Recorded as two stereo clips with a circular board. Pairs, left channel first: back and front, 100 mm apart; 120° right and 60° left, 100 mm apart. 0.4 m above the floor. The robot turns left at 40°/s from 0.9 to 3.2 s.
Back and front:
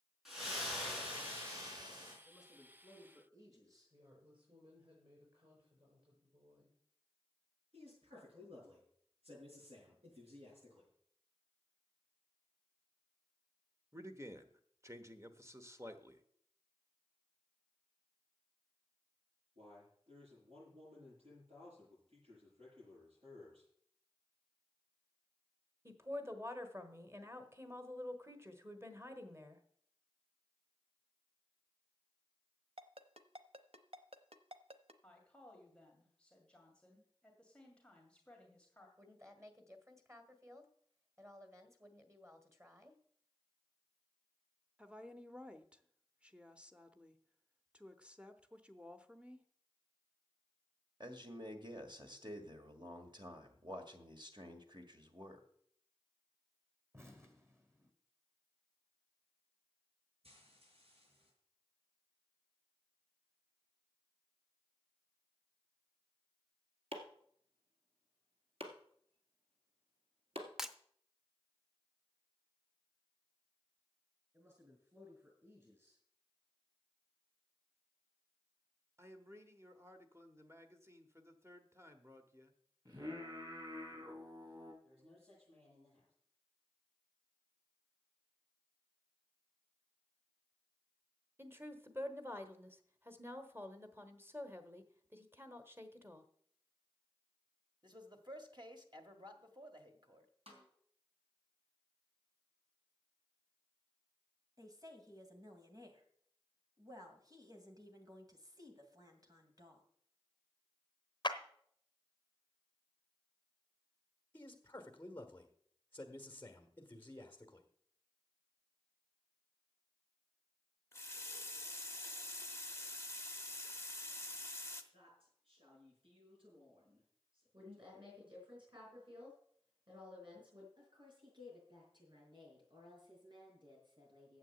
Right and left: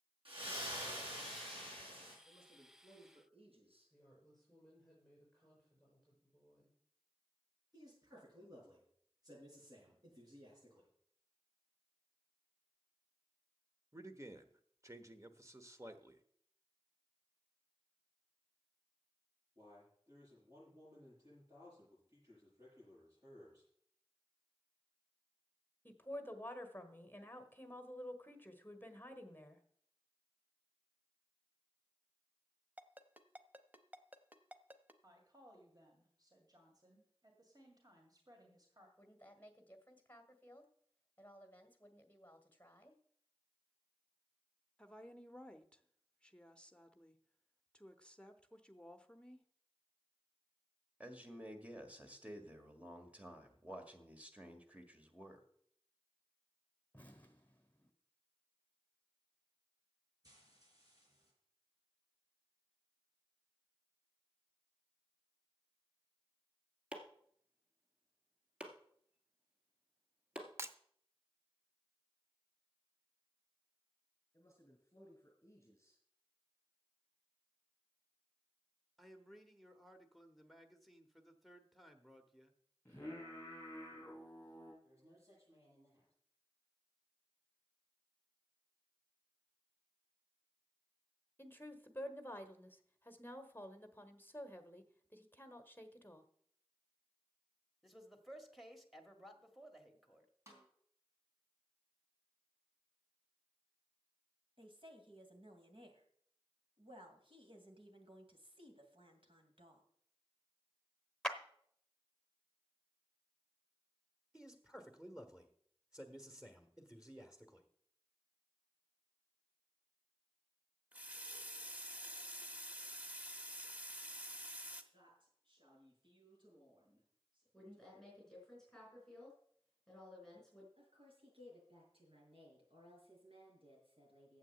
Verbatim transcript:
They must have been flirting for ages. The artless woman had made a confidant of the boy. He is perfectly lovely, said Missus Sam enthusiastically. Read again, changing emphasis slightly. Why, there isn't one woman in ten thousand with features as regular as hers. He poured the water from me, and out came all the little creatures who had been hiding there. I call you then, said Johnson, at the same time spreading his carpet. Wouldn't that make a difference, Copperfield? At all events, wouldn't it be well to try? Have I any right, she asked sadly, to accept what you offer me? As you may guess, I stayed there a long time, watching these strange creatures work. It must have been floating for ages. I am reading your article in the magazine for the third time, Rodya. There's no such man in the house. In truth, the burden of idleness has now fallen upon him so heavily that he cannot shake it off. This was the first case ever brought before the head court. They say he is a millionaire. Well, he isn't even going to see the Flanton doll. He is perfectly lovely, said Missus Sam enthusiastically. That shall ye feel to mourn. Wouldn't that make a difference, Copperfield? At all events, would... Of course he gave it back to my maid, or else his man did, said Lady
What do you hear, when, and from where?
0.2 s a splash: 85° left, 5 m; by 2.1 s 35° left, 5 m
2.2 s a man speaking: 95° left, 5 m; by 4.0 s 55° left, 5 m
3.9 s a woman speaking: 30° right, 6.5 m
7.7 s a man speaking: 10° left, 6.5 m
13.9 s a man speaking: 30° left, 0.9 m
19.6 s a man speaking: 5° left, 8 m
25.9 s a woman speaking: 55° right, 1.3 m
32.8 s a ringtone: 15° right, 0.7 m
35.0 s a woman speaking: 100° left, 2 m
39.0 s a woman speaking: 50° right, 1.8 m
44.8 s a woman speaking: 60° right, 0.8 m
51.0 s a man speaking: 10° right, 1.7 m
56.9 s an explosion: 50° right, 1.7 m
60.2 s frying: 10° left, 5.5 m
66.9 s chopping: 20° right, 1.9 m
70.6 s breaking glass: 80° left, 0.6 m
74.3 s a man speaking: 60° right, 2.5 m
79.0 s a man speaking: 30° right, 1.2 m
82.8 s singing: 50° right, 3.5 m
84.8 s a man speaking: straight ahead, 9 m
91.4 s a woman speaking: 60° right, 1.2 m
97.8 s a man speaking: 30° right, 1.4 m
100.5 s a snare drum: straight ahead, 3.5 m
104.6 s a woman speaking: 50° left, 2.5 m
111.2 s a clap: 155° left, 1.0 m
114.3 s a man speaking: 135° left, 1.4 m
120.9 s a running tap: 130° left, 0.9 m
124.9 s a woman speaking: 25° left, 6.5 m
127.5 s a woman speaking: 35° right, 5 m
130.8 s a woman speaking: 40° left, 5.5 m